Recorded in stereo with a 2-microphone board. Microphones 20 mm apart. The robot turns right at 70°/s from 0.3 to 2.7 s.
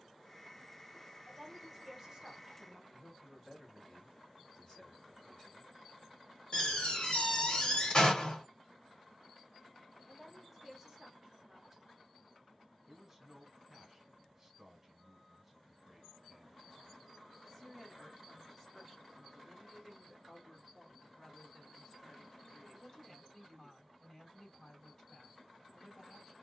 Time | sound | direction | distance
1.3 | a woman speaking | 5° right (ahead or behind) | 1.1 m
2.9 | a man speaking | 25° left (ahead or behind) | 2 m
6.5 | a door slam | 40° left (ahead or behind) | 1.3 m
10.1 | a woman speaking | 20° right (ahead or behind) | 1.4 m
12.9 | a man speaking | 15° right (ahead or behind) | 1.2 m
17.4 | a woman speaking | 20° left (ahead or behind) | 1.5 m
22.7 | a woman speaking | 35° left (ahead or behind) | 2.5 m